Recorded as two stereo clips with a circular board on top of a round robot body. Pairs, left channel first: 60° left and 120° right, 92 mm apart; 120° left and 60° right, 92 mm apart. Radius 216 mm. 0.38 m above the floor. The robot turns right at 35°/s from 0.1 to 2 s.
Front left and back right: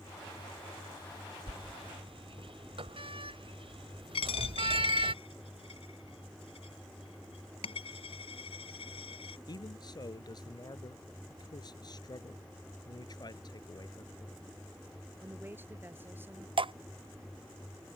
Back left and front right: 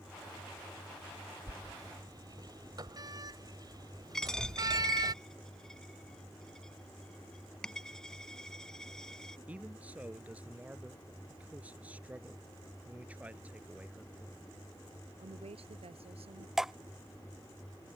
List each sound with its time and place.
1.5 s a sliding door: 125° right; by 5.1 s 105° right
4.1 s a dropped coin: 35° left
9.5 s a man speaking: 15° left
15.2 s a woman speaking: 50° right
16.6 s dripping: 145° right